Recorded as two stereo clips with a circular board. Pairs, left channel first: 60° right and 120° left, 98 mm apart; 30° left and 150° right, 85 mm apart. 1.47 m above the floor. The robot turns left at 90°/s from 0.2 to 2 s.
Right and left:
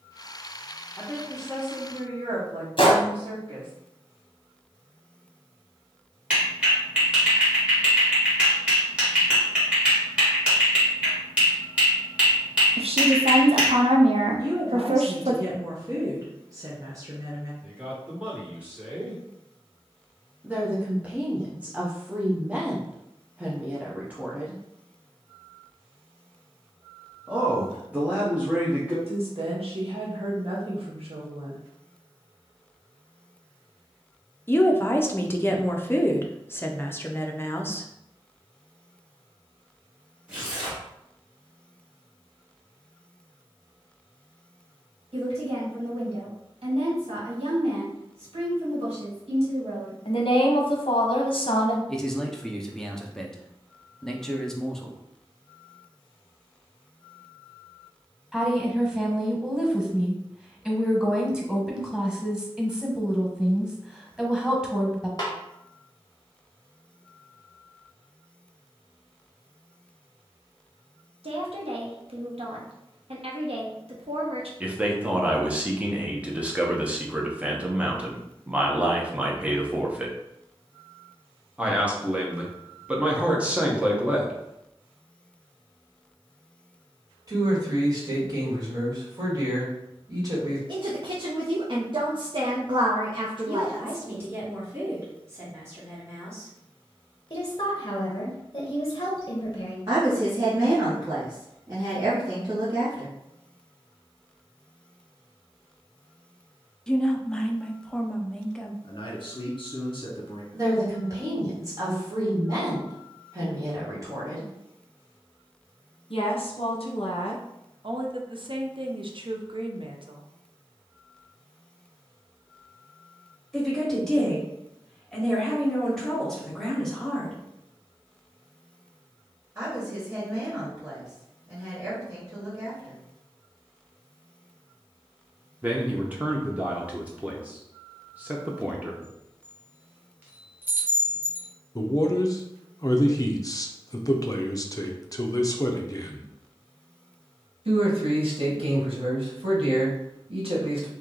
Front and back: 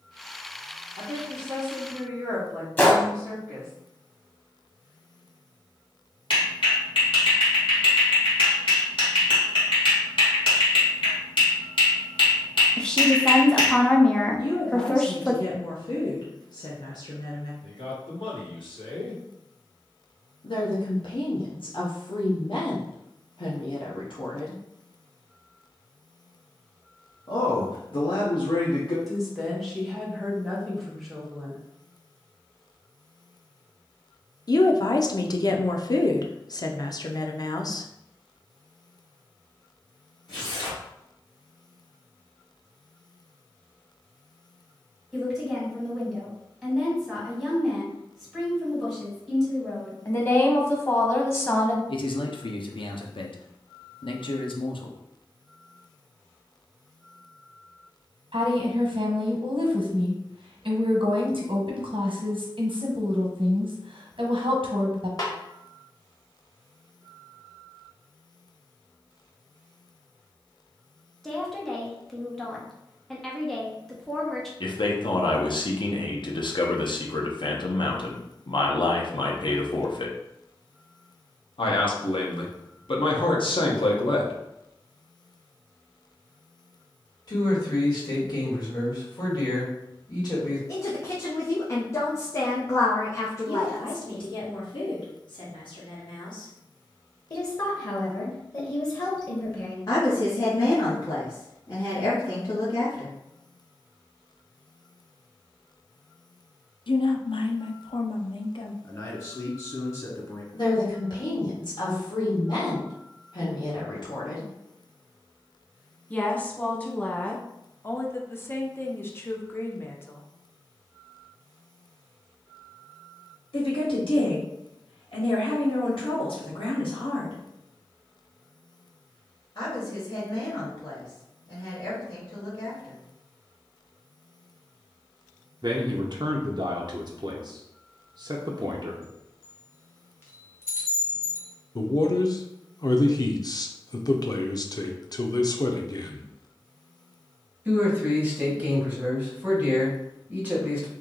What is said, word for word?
I've been processing through Europe like a circus. If she descends upon our mirror, you her first foot to get more food, said Master Meadowman. They got the money, you say? They're the companions of free men, Henrietta retorted. Oh, the lad was ready to go. Since then, she hadn't heard nothing from Chauvelin. You advised me to get more food, said Master Meadowmouse. He looked again from the window, and then saw a young man spring from the bushes into the road. In the name of the Father, the Son, and... It is late for you to be out of bed. Nature is mortal. Addie and her family will live with me, and we are going to open classes in simple little things that will help toward that. Day after day, they moved on, and every day, the poor merchant... If they thought I was seeking aid to discover the secret of Phantom Mountain, my life might pay the forfeit. I asked lamely, but my heart sank like lead. Two or three state game reserves for deer, each at least... Into the kitchen with you, and don't stand glowering after you advised me to get more food, said Master Meadowmouse. It is thought, however, that he was helped in preparing... I was his head man on the place, and had everything to look after. Do not mind my poor Malenka. A night of sleep soon set the brain. They're the companions of free men, Henrietta retorted. Yes, Walter lad, only that the same thing is true of Greenmantle. They've begun to dig, and they are having their own troubles, for the ground is hard. I was his head man on the place, and had everything to look after. Then he returned the dial to its place, set the pointer. The waters are the heats that the players take till they sweat again. Two or three state game reserves for deer, each at least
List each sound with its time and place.
1.0 s a woman speaking: 140° right, 1.1 m; by 3.7 s 125° left, 1.1 m
2.8 s a gunshot: 40° right, 0.8 m
6.3 s a clap: 40° left, 1.7 m
12.8 s a woman speaking: 110° left, 0.6 m
14.4 s a woman speaking: 60° left, 0.8 m
17.6 s a man speaking: 45° left, 1.8 m
20.4 s a woman speaking: 45° left, 0.8 m
27.3 s a man speaking: 45° left, 0.8 m
29.1 s a woman speaking: 120° left, 1.3 m
34.5 s a woman speaking: straight ahead, 0.5 m
40.3 s tearing paper: 40° left, 1.9 m
45.1 s a woman speaking: 120° left, 1.9 m
50.0 s a woman speaking: 30° right, 0.8 m
51.9 s a man speaking: 25° left, 0.6 m
58.3 s a woman speaking: 155° right, 1.1 m
65.2 s a snare drum: 15° right, 0.9 m
71.2 s a woman speaking: 115° left, 0.9 m
74.6 s a man speaking: 45° left, 0.7 m
81.6 s a man speaking: 40° left, 0.9 m
87.3 s a man speaking: 65° left, 1.8 m
90.7 s a woman speaking: 85° left, 0.6 m
93.5 s a woman speaking: 55° left, 1.8 m
97.3 s a woman speaking: 15° right, 1.0 m
99.9 s a woman speaking: 65° left, 1.3 m
106.9 s a woman speaking: 20° left, 0.5 m
108.8 s a man speaking: 20° right, 1.3 m
110.5 s a woman speaking: 65° left, 1.8 m
116.1 s a woman speaking: 45° right, 0.8 m
117.8 s a woman speaking: 90° left, 0.6 m
123.5 s a woman speaking: 25° left, 1.6 m
129.6 s a woman speaking: 65° left, 1.9 m
135.6 s a man speaking: 170° right, 0.5 m
139.0 s a chime: 60° left, 1.0 m
141.8 s a man speaking: 10° right, 0.6 m
147.7 s a man speaking: 140° left, 1.4 m